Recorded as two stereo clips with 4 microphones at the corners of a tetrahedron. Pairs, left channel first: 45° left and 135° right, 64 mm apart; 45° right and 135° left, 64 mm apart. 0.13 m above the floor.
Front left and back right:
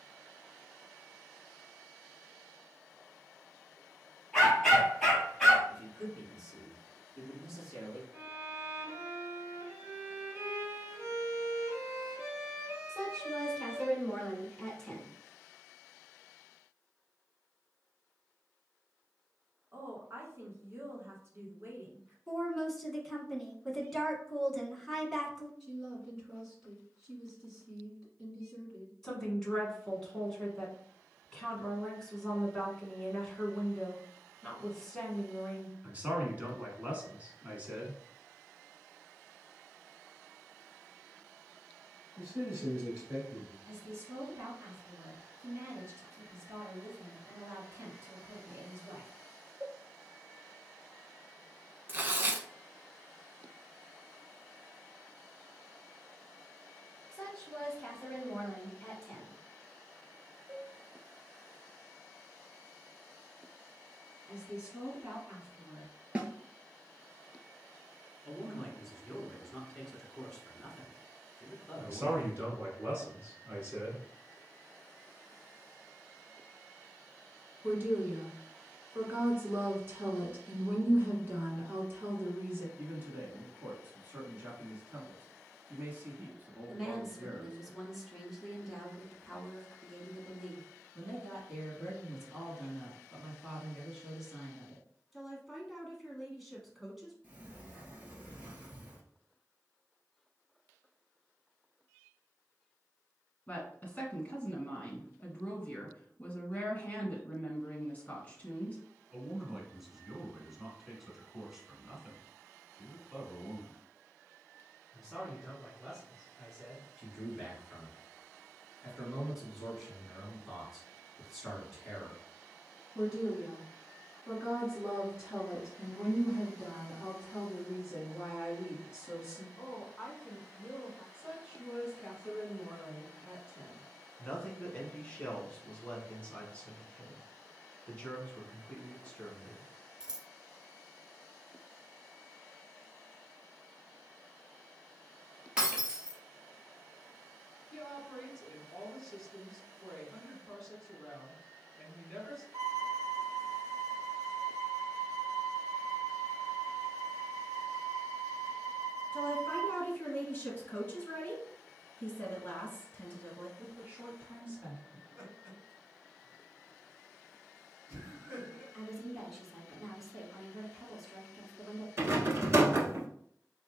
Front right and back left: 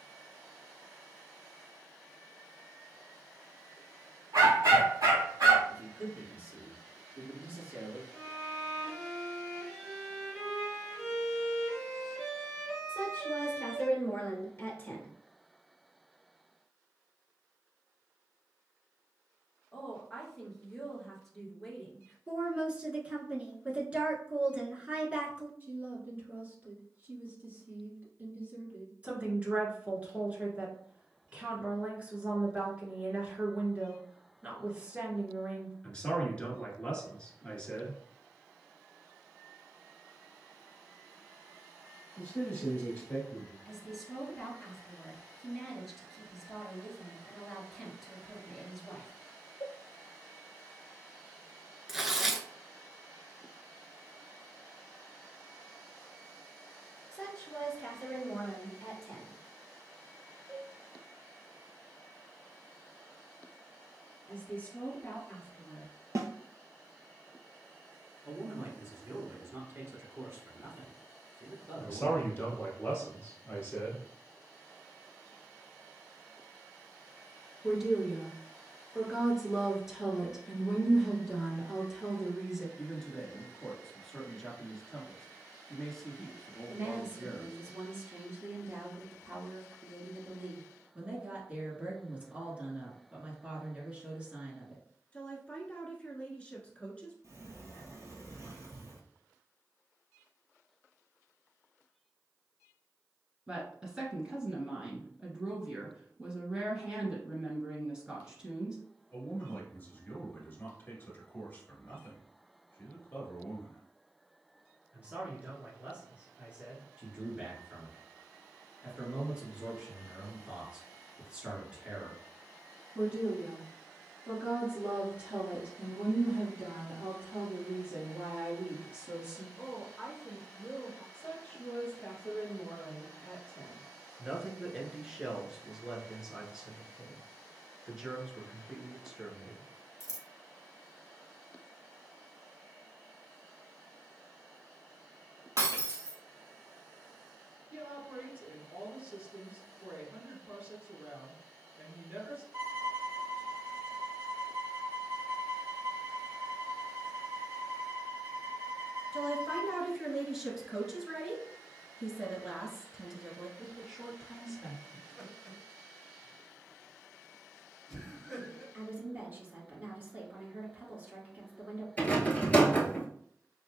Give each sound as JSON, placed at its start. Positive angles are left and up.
{"t": 4.3, "sound": "a dog barking", "azimuth_deg": 130, "distance_m": 1.7}
{"t": 5.7, "sound": "a man speaking", "azimuth_deg": 145, "distance_m": 2.0}
{"t": 8.1, "sound": "a violin", "azimuth_deg": -140, "distance_m": 1.6}
{"t": 12.9, "sound": "a woman speaking", "azimuth_deg": -25, "distance_m": 1.3}
{"t": 19.7, "sound": "a woman speaking", "azimuth_deg": -130, "distance_m": 1.3}
{"t": 22.3, "sound": "a woman speaking", "azimuth_deg": 130, "distance_m": 1.0}
{"t": 25.6, "sound": "a woman speaking", "azimuth_deg": 145, "distance_m": 1.8}
{"t": 29.0, "sound": "a woman speaking", "azimuth_deg": 115, "distance_m": 1.4}
{"t": 35.8, "sound": "a man speaking", "azimuth_deg": -105, "distance_m": 1.2}
{"t": 42.2, "sound": "a man speaking", "azimuth_deg": -90, "distance_m": 1.4}
{"t": 43.6, "sound": "a woman speaking", "azimuth_deg": -135, "distance_m": 1.5}
{"t": 49.6, "sound": "a cowbell", "azimuth_deg": -65, "distance_m": 0.8}
{"t": 51.9, "sound": "tearing paper", "azimuth_deg": -150, "distance_m": 0.6}
{"t": 57.1, "sound": "a woman speaking", "azimuth_deg": 10, "distance_m": 1.2}
{"t": 60.5, "sound": "a cowbell", "azimuth_deg": 145, "distance_m": 2.0}
{"t": 64.3, "sound": "a woman speaking", "azimuth_deg": -80, "distance_m": 1.8}
{"t": 66.2, "sound": "a snare drum", "azimuth_deg": 160, "distance_m": 0.7}
{"t": 68.2, "sound": "a man speaking", "azimuth_deg": 125, "distance_m": 1.5}
{"t": 71.8, "sound": "a man speaking", "azimuth_deg": -105, "distance_m": 1.7}
{"t": 77.6, "sound": "a woman speaking", "azimuth_deg": -150, "distance_m": 1.4}
{"t": 82.8, "sound": "a man speaking", "azimuth_deg": -125, "distance_m": 1.2}
{"t": 86.7, "sound": "a woman speaking", "azimuth_deg": 140, "distance_m": 1.5}
{"t": 91.0, "sound": "a woman speaking", "azimuth_deg": 150, "distance_m": 1.4}
{"t": 95.1, "sound": "a woman speaking", "azimuth_deg": -45, "distance_m": 1.1}
{"t": 97.2, "sound": "a sliding door", "azimuth_deg": 165, "distance_m": 1.1}
{"t": 103.5, "sound": "a woman speaking", "azimuth_deg": 75, "distance_m": 1.8}
{"t": 109.1, "sound": "a man speaking", "azimuth_deg": -55, "distance_m": 1.3}
{"t": 114.9, "sound": "a man speaking", "azimuth_deg": 130, "distance_m": 1.5}
{"t": 117.0, "sound": "a man speaking", "azimuth_deg": 140, "distance_m": 1.6}
{"t": 123.0, "sound": "a woman speaking", "azimuth_deg": 160, "distance_m": 1.6}
{"t": 129.6, "sound": "a woman speaking", "azimuth_deg": 40, "distance_m": 1.1}
{"t": 131.1, "sound": "a woman speaking", "azimuth_deg": -85, "distance_m": 1.5}
{"t": 134.2, "sound": "a man speaking", "azimuth_deg": 65, "distance_m": 1.2}
{"t": 140.0, "sound": "scissors", "azimuth_deg": -60, "distance_m": 0.5}
{"t": 145.6, "sound": "breaking glass", "azimuth_deg": 150, "distance_m": 1.6}
{"t": 147.7, "sound": "a woman speaking", "azimuth_deg": 120, "distance_m": 1.6}
{"t": 152.5, "sound": "a violin", "azimuth_deg": -175, "distance_m": 1.3}
{"t": 159.1, "sound": "a woman speaking", "azimuth_deg": 55, "distance_m": 1.2}
{"t": 163.6, "sound": "a woman speaking", "azimuth_deg": -145, "distance_m": 1.6}
{"t": 164.9, "sound": "laughter", "azimuth_deg": -130, "distance_m": 1.7}
{"t": 168.7, "sound": "a woman speaking", "azimuth_deg": 140, "distance_m": 1.8}
{"t": 172.0, "sound": "a rattle", "azimuth_deg": -105, "distance_m": 1.0}